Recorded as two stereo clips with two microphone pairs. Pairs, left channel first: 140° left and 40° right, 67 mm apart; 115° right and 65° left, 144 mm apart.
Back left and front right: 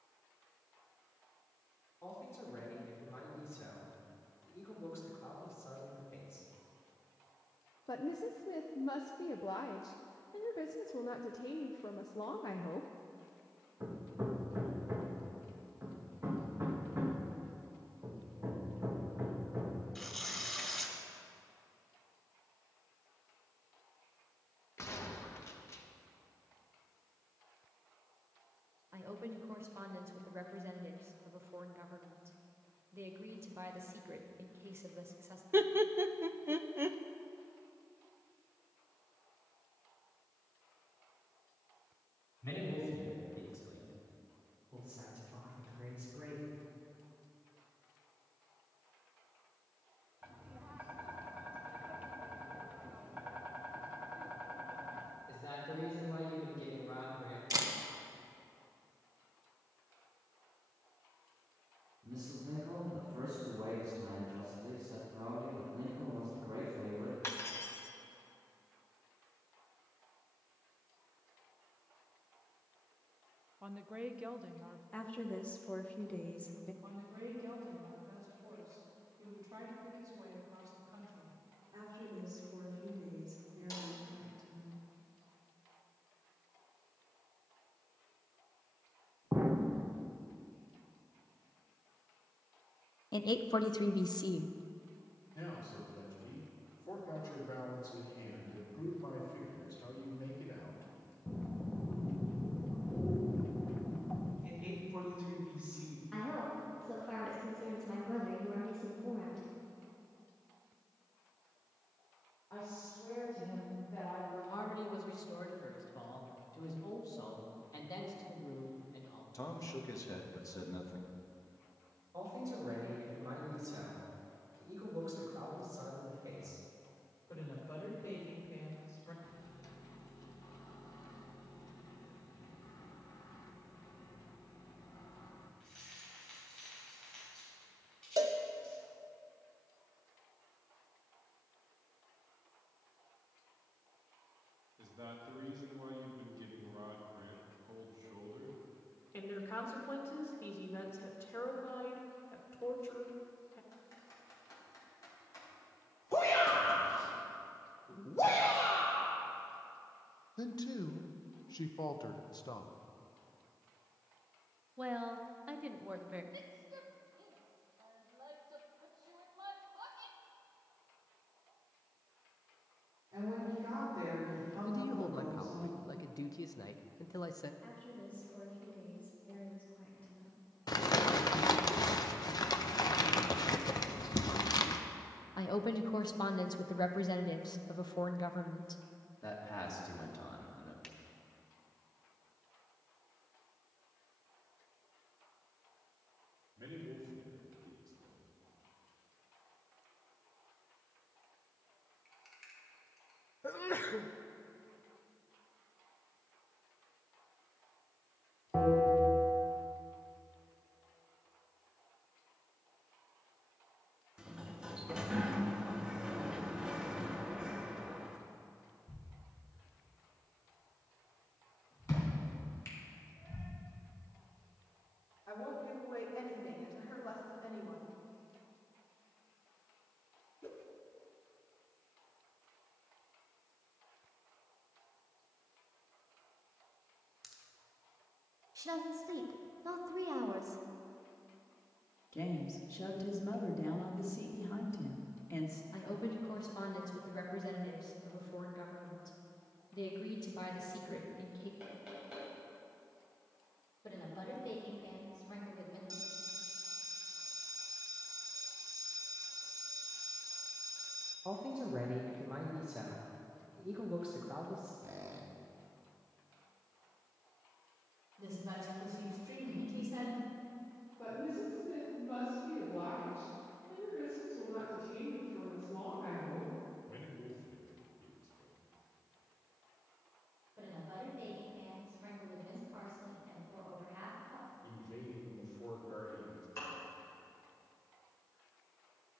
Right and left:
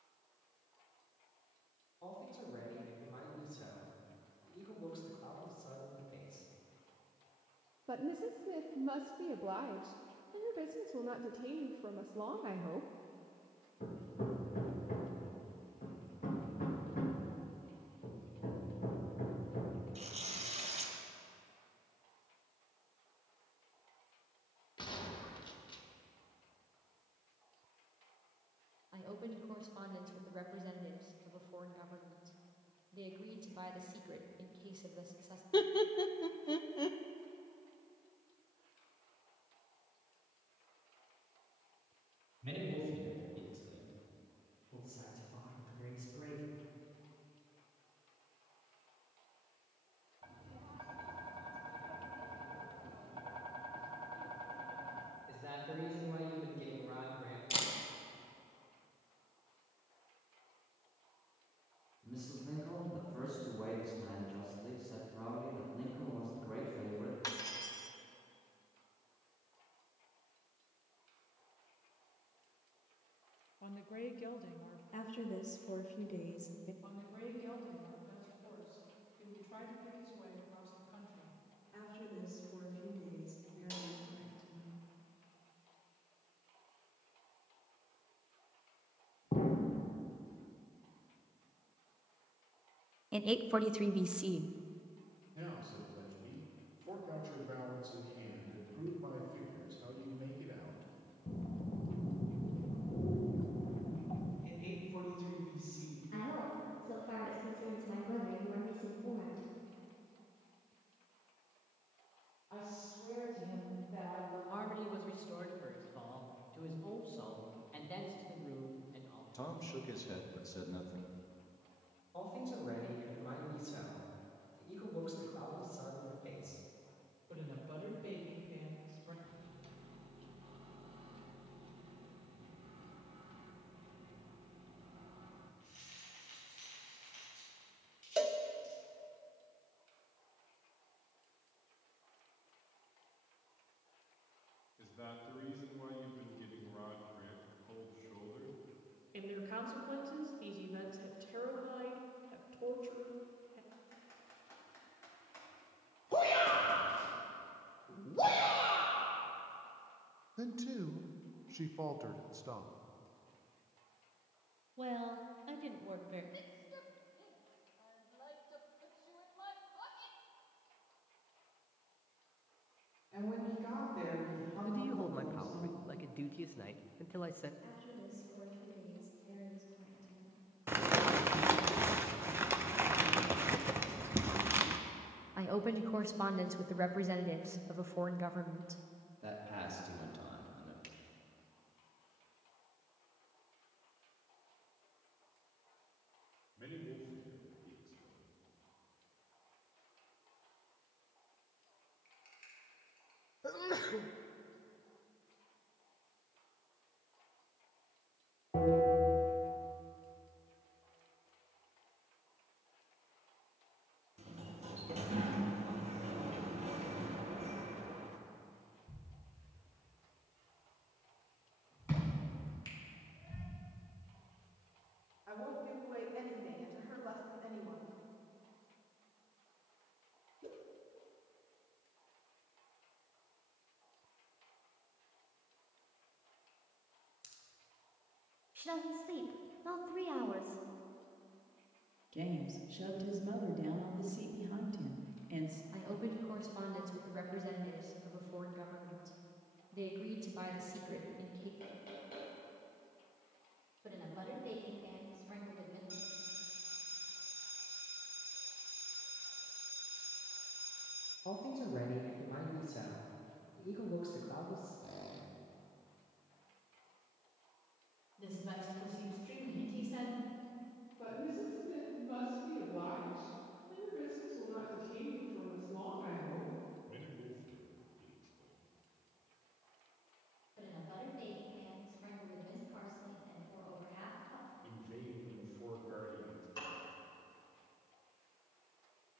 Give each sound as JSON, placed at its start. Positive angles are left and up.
{"t": 2.0, "sound": "a man speaking", "azimuth_deg": -170, "distance_m": 3.5}
{"t": 7.9, "sound": "a woman speaking", "azimuth_deg": 125, "distance_m": 0.5}
{"t": 13.8, "sound": "hammering", "azimuth_deg": -90, "distance_m": 1.3}
{"t": 19.9, "sound": "tearing paper", "azimuth_deg": 60, "distance_m": 1.6}
{"t": 24.8, "sound": "a gunshot", "azimuth_deg": -170, "distance_m": 0.9}
{"t": 28.9, "sound": "a woman speaking", "azimuth_deg": 10, "distance_m": 1.2}
{"t": 35.5, "sound": "laughter", "azimuth_deg": -70, "distance_m": 0.6}
{"t": 42.4, "sound": "a man speaking", "azimuth_deg": 110, "distance_m": 4.0}
{"t": 44.7, "sound": "a man speaking", "azimuth_deg": -110, "distance_m": 5.0}
{"t": 50.2, "sound": "tapping", "azimuth_deg": 25, "distance_m": 0.9}
{"t": 55.3, "sound": "a man speaking", "azimuth_deg": 140, "distance_m": 4.0}
{"t": 57.5, "sound": "a camera shutter", "azimuth_deg": -65, "distance_m": 1.0}
{"t": 62.0, "sound": "a man speaking", "azimuth_deg": -30, "distance_m": 2.5}
{"t": 67.2, "sound": "cutlery clinking", "azimuth_deg": -175, "distance_m": 0.8}
{"t": 73.6, "sound": "a woman speaking", "azimuth_deg": -110, "distance_m": 0.7}
{"t": 74.9, "sound": "a woman speaking", "azimuth_deg": -145, "distance_m": 1.0}
{"t": 76.8, "sound": "a woman speaking", "azimuth_deg": -70, "distance_m": 3.5}
{"t": 81.7, "sound": "a woman speaking", "azimuth_deg": -55, "distance_m": 3.5}
{"t": 83.7, "sound": "a snare drum", "azimuth_deg": 170, "distance_m": 5.0}
{"t": 89.3, "sound": "an explosion", "azimuth_deg": -90, "distance_m": 0.5}
{"t": 93.1, "sound": "a woman speaking", "azimuth_deg": 150, "distance_m": 0.5}
{"t": 95.3, "sound": "a man speaking", "azimuth_deg": 125, "distance_m": 3.5}
{"t": 101.3, "sound": "breathing", "azimuth_deg": -145, "distance_m": 0.9}
{"t": 104.4, "sound": "a woman speaking", "azimuth_deg": -110, "distance_m": 4.0}
{"t": 106.1, "sound": "a woman speaking", "azimuth_deg": -135, "distance_m": 1.7}
{"t": 112.5, "sound": "a woman speaking", "azimuth_deg": -175, "distance_m": 4.5}
{"t": 114.5, "sound": "a man speaking", "azimuth_deg": 170, "distance_m": 1.8}
{"t": 119.3, "sound": "a man speaking", "azimuth_deg": 180, "distance_m": 1.3}
{"t": 122.1, "sound": "a man speaking", "azimuth_deg": -70, "distance_m": 4.5}
{"t": 127.3, "sound": "a woman speaking", "azimuth_deg": 115, "distance_m": 4.0}
{"t": 129.2, "sound": "a microwave", "azimuth_deg": 115, "distance_m": 1.0}
{"t": 135.6, "sound": "keys jangling", "azimuth_deg": -135, "distance_m": 4.5}
{"t": 138.2, "sound": "a cowbell", "azimuth_deg": -15, "distance_m": 0.8}
{"t": 144.8, "sound": "a man speaking", "azimuth_deg": -45, "distance_m": 1.8}
{"t": 149.1, "sound": "a woman speaking", "azimuth_deg": 90, "distance_m": 1.6}
{"t": 153.7, "sound": "typing on a keyboard", "azimuth_deg": 175, "distance_m": 2.0}
{"t": 156.1, "sound": "a shout", "azimuth_deg": -170, "distance_m": 1.0}
{"t": 160.4, "sound": "a man speaking", "azimuth_deg": 135, "distance_m": 0.7}
{"t": 164.8, "sound": "a woman speaking", "azimuth_deg": 30, "distance_m": 0.8}
{"t": 166.3, "sound": "a woman speaking", "azimuth_deg": -50, "distance_m": 1.1}
{"t": 173.1, "sound": "a woman speaking", "azimuth_deg": -60, "distance_m": 4.5}
{"t": 174.7, "sound": "a man speaking", "azimuth_deg": 170, "distance_m": 0.6}
{"t": 177.6, "sound": "a woman speaking", "azimuth_deg": -150, "distance_m": 3.5}
{"t": 180.7, "sound": "crumpling", "azimuth_deg": 140, "distance_m": 0.6}
{"t": 185.4, "sound": "a woman speaking", "azimuth_deg": 140, "distance_m": 0.7}
{"t": 189.2, "sound": "a man speaking", "azimuth_deg": 110, "distance_m": 1.9}
{"t": 190.8, "sound": "a finger snap", "azimuth_deg": 65, "distance_m": 1.2}
{"t": 196.6, "sound": "a man speaking", "azimuth_deg": -55, "distance_m": 2.5}
{"t": 202.1, "sound": "a rattle", "azimuth_deg": -130, "distance_m": 2.0}
{"t": 203.4, "sound": "a sneeze", "azimuth_deg": -170, "distance_m": 0.6}
{"t": 208.5, "sound": "a bell", "azimuth_deg": -130, "distance_m": 2.5}
{"t": 214.2, "sound": "a sliding door", "azimuth_deg": 40, "distance_m": 0.9}
{"t": 218.9, "sound": "a thud", "azimuth_deg": 175, "distance_m": 4.0}
{"t": 222.7, "sound": "a finger snap", "azimuth_deg": -175, "distance_m": 2.5}
{"t": 225.3, "sound": "a woman speaking", "azimuth_deg": 140, "distance_m": 2.5}
{"t": 230.4, "sound": "a whoosh", "azimuth_deg": 90, "distance_m": 2.0}
{"t": 237.2, "sound": "a pop", "azimuth_deg": -125, "distance_m": 1.7}
{"t": 238.6, "sound": "a woman speaking", "azimuth_deg": -10, "distance_m": 1.0}
{"t": 242.1, "sound": "a woman speaking", "azimuth_deg": 100, "distance_m": 1.6}
{"t": 245.7, "sound": "a woman speaking", "azimuth_deg": 130, "distance_m": 1.9}
{"t": 251.6, "sound": "knocking", "azimuth_deg": -115, "distance_m": 5.0}
{"t": 253.8, "sound": "a woman speaking", "azimuth_deg": 140, "distance_m": 3.5}
{"t": 255.9, "sound": "a bell", "azimuth_deg": -10, "distance_m": 0.7}
{"t": 261.2, "sound": "a man speaking", "azimuth_deg": -110, "distance_m": 1.1}
{"t": 264.8, "sound": "a squeak", "azimuth_deg": -70, "distance_m": 1.1}
{"t": 268.2, "sound": "a woman speaking", "azimuth_deg": -70, "distance_m": 4.0}
{"t": 271.0, "sound": "a woman speaking", "azimuth_deg": -165, "distance_m": 4.0}
{"t": 276.9, "sound": "a man speaking", "azimuth_deg": 100, "distance_m": 2.0}
{"t": 280.6, "sound": "a woman speaking", "azimuth_deg": -100, "distance_m": 5.0}
{"t": 284.6, "sound": "a man speaking", "azimuth_deg": 160, "distance_m": 3.5}
{"t": 286.6, "sound": "dishes clattering", "azimuth_deg": -170, "distance_m": 4.0}